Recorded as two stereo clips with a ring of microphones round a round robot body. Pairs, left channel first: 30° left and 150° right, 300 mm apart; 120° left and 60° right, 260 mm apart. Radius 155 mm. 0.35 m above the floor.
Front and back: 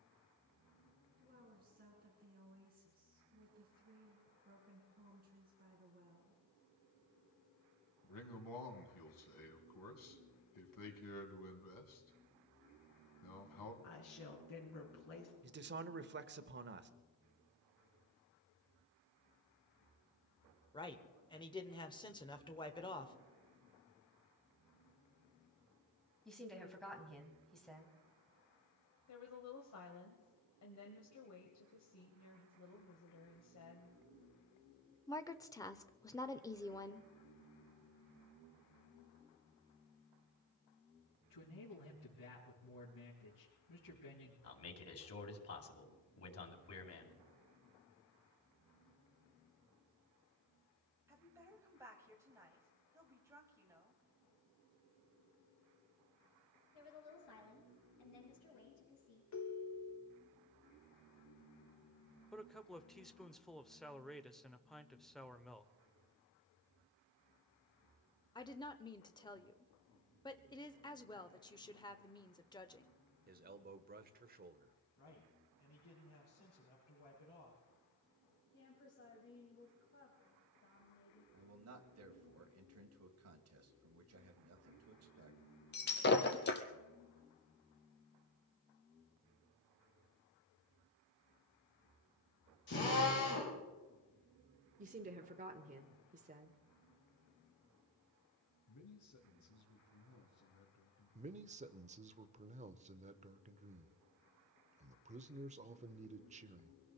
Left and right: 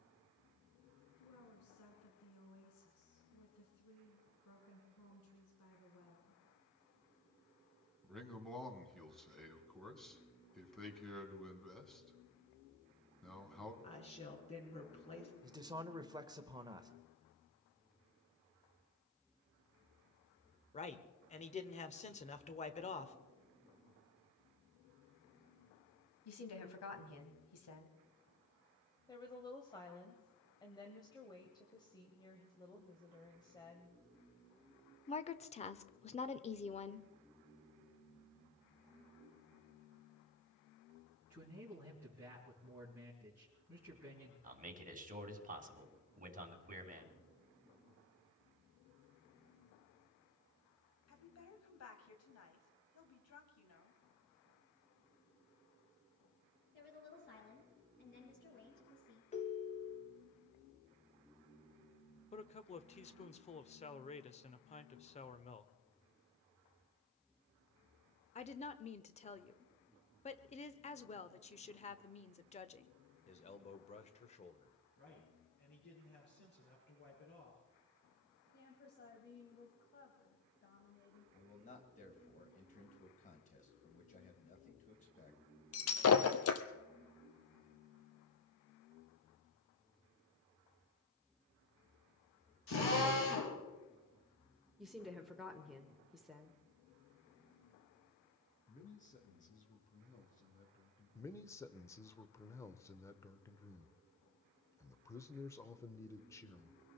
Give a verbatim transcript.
Two hours south of the oasis, with the three broken palm trees by the well. Bring them along, he'll say, of course, if they care to invest. Now, how... I shall then replace... His dishonor reflects upon us. Right, and he didn't have sense enough to wipe it off. You seem to have forgotten him, he said. There was a little silence, and then Mister Waite took a seat near his little visitor and said, Margaret's task was not an easy one. To enable him to bat with more advantage, Mister Benyon... I'll make it as short as possible, went on the queer man. Had we better come back here tonight? He'll be drunk, you know. There was a little silence, and then Mister Waite took a seat. Put a couple of teaspoons full of saleratus in a pint of sour milk. I did not mean to tell you, but it is as well that you should have the means of judging. His elbow brushed her shoulder. Right, and he didn't have sense enough to wipe it off. The Empress Irene was clever, dominating. I will not, therefore, enter into a contest from which I have nothing to expect. You seem to have forgotten him, he said. Many sentences were pronounced in that darkened Many sentences were pronounced in that darkened room, and the prisoners often needed cheering.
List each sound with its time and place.
1.2 s a woman speaking: 150° left, 4 m
8.0 s a man speaking: 30° left, 3.5 m
13.8 s a woman speaking: 55° left, 5.5 m
15.4 s a man speaking: 125° right, 1.0 m
20.7 s a man speaking: 90° left, 1.3 m
26.2 s a woman speaking: 120° left, 3 m
29.1 s a woman speaking: 50° left, 2 m
35.1 s a woman speaking: 95° left, 0.9 m
41.3 s a man speaking: 20° left, 4.5 m
44.4 s a man speaking: 5° right, 3 m
51.1 s a woman speaking: 130° left, 3 m
56.7 s a woman speaking: 70° left, 8 m
59.3 s a ringtone: 60° left, 1.4 m
62.3 s a man speaking: 115° left, 0.9 m
68.3 s a woman speaking: 90° left, 0.9 m
73.3 s a man speaking: 170° left, 1.1 m
75.0 s a man speaking: 70° left, 6 m
78.5 s a woman speaking: 75° left, 2.5 m
81.3 s a man speaking: straight behind, 2 m
85.7 s breaking glass: 90° left, 1.5 m
92.7 s a drill: 85° left, 8.5 m
94.8 s a woman speaking: 150° right, 1.2 m
98.7 s a man speaking: 60° left, 4.5 m
101.2 s a man speaking: 175° right, 0.8 m